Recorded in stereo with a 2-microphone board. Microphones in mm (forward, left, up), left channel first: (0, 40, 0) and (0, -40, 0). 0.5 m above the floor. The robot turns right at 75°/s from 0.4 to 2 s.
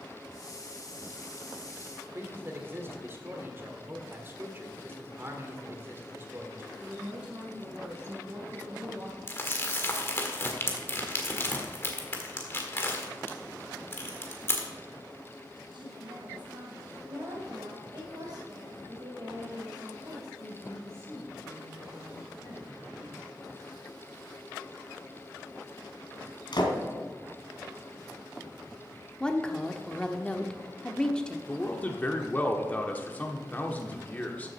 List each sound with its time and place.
2.1 s a man speaking: 30° right (ahead or behind), 1.6 m
6.8 s a woman speaking: 20° right (ahead or behind), 5 m
9.3 s crumpling: 30° left (ahead or behind), 1.6 m
15.6 s a woman speaking: 80° right, 4 m
17.0 s a woman speaking: 60° right (ahead or behind), 2.5 m
20.4 s a woman speaking: 55° left (ahead or behind), 3.5 m
26.5 s a door slam: 70° left (ahead or behind), 2.5 m
29.2 s a woman speaking: 10° left (ahead or behind), 0.9 m
31.5 s a man speaking: 20° left (ahead or behind), 1.2 m